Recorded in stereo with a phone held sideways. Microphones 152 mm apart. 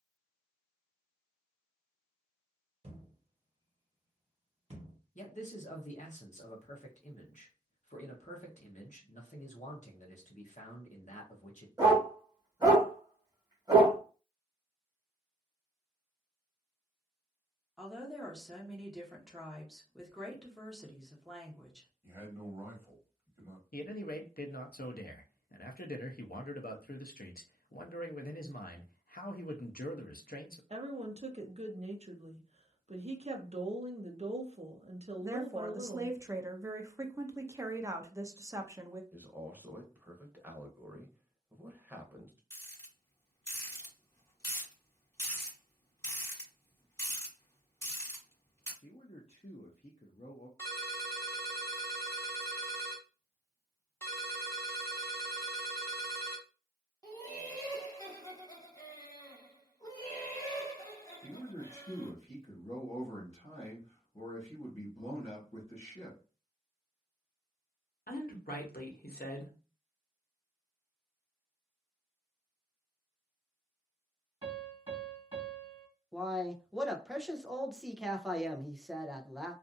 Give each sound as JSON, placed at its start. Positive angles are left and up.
{"t": 2.8, "sound": "a thud", "side_deg": -45, "distance_m": 1.1}
{"t": 5.2, "sound": "a man speaking", "side_deg": 50, "distance_m": 0.8}
{"t": 11.8, "sound": "a dog barking", "side_deg": -25, "distance_m": 1.5}
{"t": 17.8, "sound": "a woman speaking", "side_deg": 0, "distance_m": 1.2}
{"t": 22.0, "sound": "a man speaking", "side_deg": -20, "distance_m": 1.4}
{"t": 23.7, "sound": "a man speaking", "side_deg": 75, "distance_m": 0.6}
{"t": 30.7, "sound": "a woman speaking", "side_deg": -45, "distance_m": 0.6}
{"t": 35.2, "sound": "a woman speaking", "side_deg": -20, "distance_m": 0.5}
{"t": 39.1, "sound": "a man speaking", "side_deg": -10, "distance_m": 0.7}
{"t": 42.5, "sound": "a rattle", "side_deg": 25, "distance_m": 1.7}
{"t": 48.8, "sound": "a man speaking", "side_deg": 45, "distance_m": 0.5}
{"t": 50.6, "sound": "a ringtone", "side_deg": 15, "distance_m": 1.2}
{"t": 57.0, "sound": "laughter", "side_deg": 25, "distance_m": 1.2}
{"t": 61.2, "sound": "a man speaking", "side_deg": 45, "distance_m": 1.3}
{"t": 68.1, "sound": "a woman speaking", "side_deg": 80, "distance_m": 0.9}
{"t": 74.4, "sound": "a piano", "side_deg": -35, "distance_m": 1.7}
{"t": 76.1, "sound": "a man speaking", "side_deg": -5, "distance_m": 0.6}